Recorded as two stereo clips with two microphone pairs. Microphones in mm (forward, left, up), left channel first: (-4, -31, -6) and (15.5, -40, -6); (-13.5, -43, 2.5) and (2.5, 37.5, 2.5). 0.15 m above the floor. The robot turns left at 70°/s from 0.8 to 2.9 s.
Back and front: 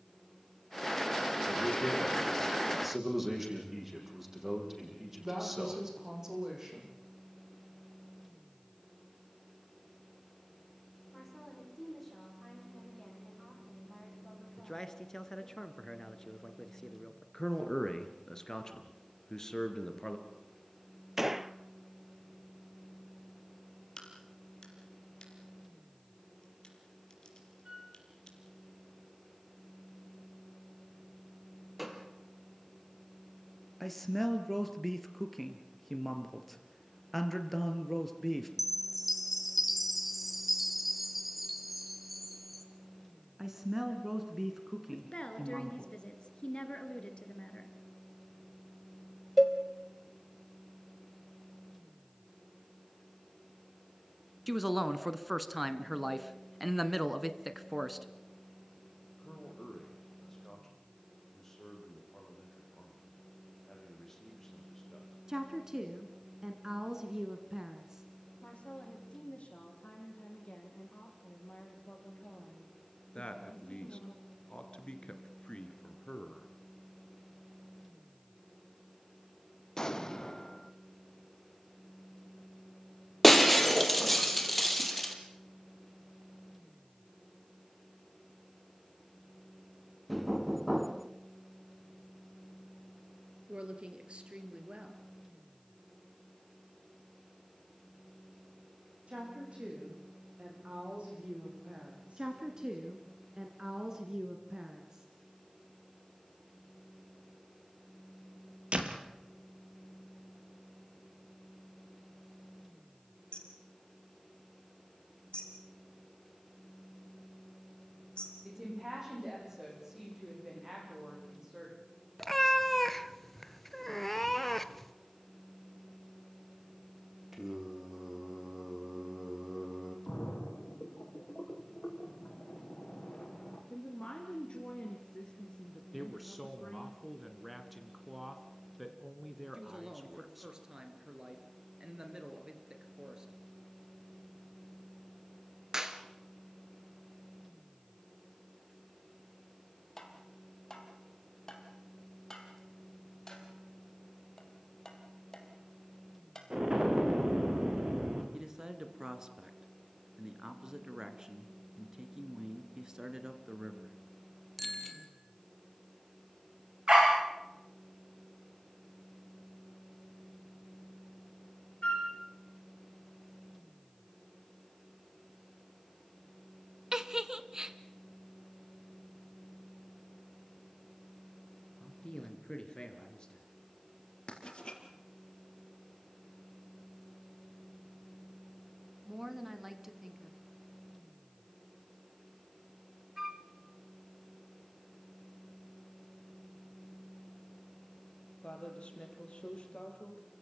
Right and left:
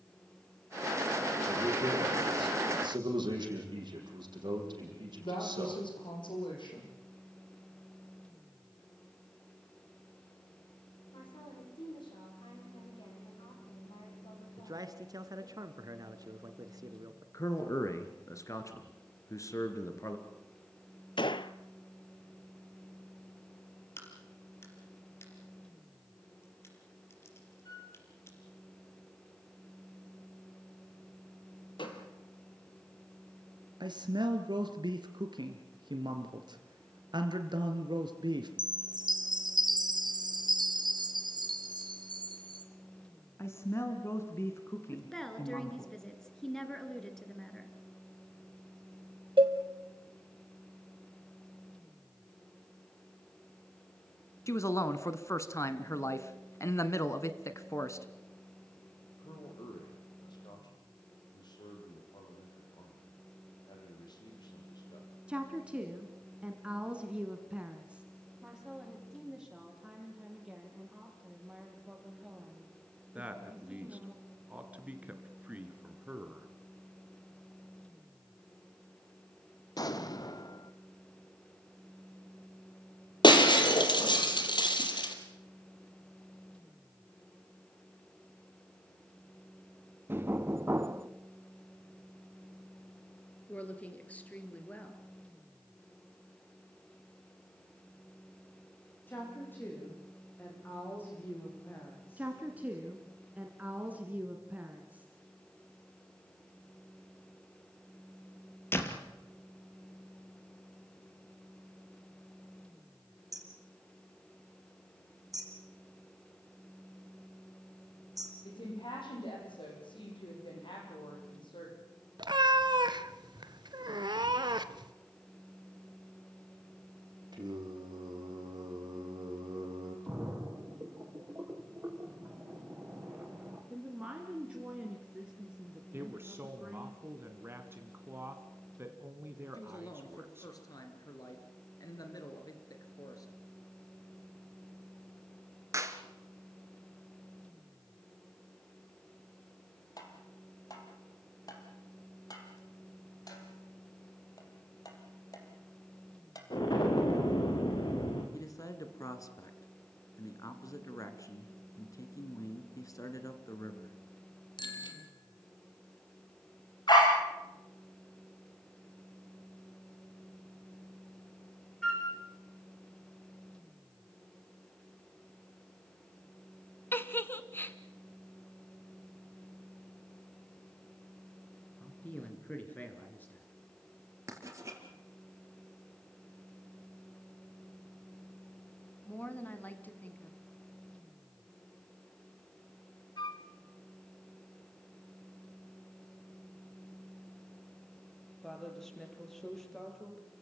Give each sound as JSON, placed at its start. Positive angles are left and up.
{"t": 1.5, "sound": "a man speaking", "azimuth_deg": 150, "distance_m": 6.5}
{"t": 5.2, "sound": "a woman speaking", "azimuth_deg": -90, "distance_m": 7.0}
{"t": 11.1, "sound": "a woman speaking", "azimuth_deg": -115, "distance_m": 8.5}
{"t": 14.6, "sound": "a man speaking", "azimuth_deg": 95, "distance_m": 1.6}
{"t": 17.3, "sound": "a man speaking", "azimuth_deg": -145, "distance_m": 2.5}
{"t": 21.2, "sound": "a gunshot", "azimuth_deg": -95, "distance_m": 0.8}
{"t": 24.0, "sound": "a crack", "azimuth_deg": -155, "distance_m": 4.5}
{"t": 27.6, "sound": "a flute", "azimuth_deg": -65, "distance_m": 3.0}
{"t": 31.8, "sound": "a gunshot", "azimuth_deg": -100, "distance_m": 3.0}
{"t": 33.8, "sound": "a man speaking", "azimuth_deg": 70, "distance_m": 2.0}
{"t": 38.6, "sound": "a chime", "azimuth_deg": 55, "distance_m": 1.2}
{"t": 43.4, "sound": "a man speaking", "azimuth_deg": -80, "distance_m": 1.9}
{"t": 44.9, "sound": "a woman speaking", "azimuth_deg": 175, "distance_m": 2.5}
{"t": 49.4, "sound": "a cowbell", "azimuth_deg": 75, "distance_m": 1.7}
{"t": 54.5, "sound": "a man speaking", "azimuth_deg": -105, "distance_m": 1.2}
{"t": 59.2, "sound": "a man speaking", "azimuth_deg": -130, "distance_m": 6.0}
{"t": 65.3, "sound": "a woman speaking", "azimuth_deg": 10, "distance_m": 1.5}
{"t": 68.4, "sound": "a woman speaking", "azimuth_deg": 160, "distance_m": 6.5}
{"t": 73.2, "sound": "a man speaking", "azimuth_deg": 145, "distance_m": 2.5}
{"t": 79.8, "sound": "an explosion", "azimuth_deg": -140, "distance_m": 1.1}
{"t": 83.2, "sound": "breaking glass", "azimuth_deg": -120, "distance_m": 3.0}
{"t": 90.1, "sound": "knocking", "azimuth_deg": 60, "distance_m": 0.8}
{"t": 93.5, "sound": "a woman speaking", "azimuth_deg": -30, "distance_m": 3.0}
{"t": 99.1, "sound": "a woman speaking", "azimuth_deg": -35, "distance_m": 8.5}
{"t": 102.2, "sound": "a woman speaking", "azimuth_deg": 15, "distance_m": 1.9}
{"t": 108.7, "sound": "a door slam", "azimuth_deg": -40, "distance_m": 2.5}
{"t": 113.3, "sound": "hammering", "azimuth_deg": 120, "distance_m": 3.5}
{"t": 118.5, "sound": "a woman speaking", "azimuth_deg": -90, "distance_m": 9.5}
{"t": 122.2, "sound": "a cat meowing", "azimuth_deg": 75, "distance_m": 0.9}
{"t": 127.3, "sound": "singing", "azimuth_deg": 50, "distance_m": 4.0}
{"t": 130.1, "sound": "a splash", "azimuth_deg": 140, "distance_m": 4.5}
{"t": 133.7, "sound": "a woman speaking", "azimuth_deg": 150, "distance_m": 2.5}
{"t": 135.9, "sound": "a man speaking", "azimuth_deg": 55, "distance_m": 1.5}
{"t": 139.5, "sound": "a man speaking", "azimuth_deg": -70, "distance_m": 2.5}
{"t": 145.7, "sound": "a clap", "azimuth_deg": 35, "distance_m": 1.7}
{"t": 150.0, "sound": "tapping", "azimuth_deg": -140, "distance_m": 3.5}
{"t": 156.5, "sound": "an explosion", "azimuth_deg": -70, "distance_m": 3.5}
{"t": 158.3, "sound": "a man speaking", "azimuth_deg": -70, "distance_m": 2.0}
{"t": 164.6, "sound": "a bicycle bell", "azimuth_deg": -115, "distance_m": 2.5}
{"t": 166.9, "sound": "a dog barking", "azimuth_deg": -70, "distance_m": 7.0}
{"t": 171.8, "sound": "a flute", "azimuth_deg": 175, "distance_m": 4.5}
{"t": 176.9, "sound": "a giggle", "azimuth_deg": -55, "distance_m": 1.0}
{"t": 181.8, "sound": "a man speaking", "azimuth_deg": -165, "distance_m": 2.5}
{"t": 184.3, "sound": "writing", "azimuth_deg": 130, "distance_m": 4.0}
{"t": 189.1, "sound": "a woman speaking", "azimuth_deg": -65, "distance_m": 1.7}
{"t": 193.2, "sound": "a flute", "azimuth_deg": -100, "distance_m": 1.4}
{"t": 198.4, "sound": "a woman speaking", "azimuth_deg": 175, "distance_m": 4.5}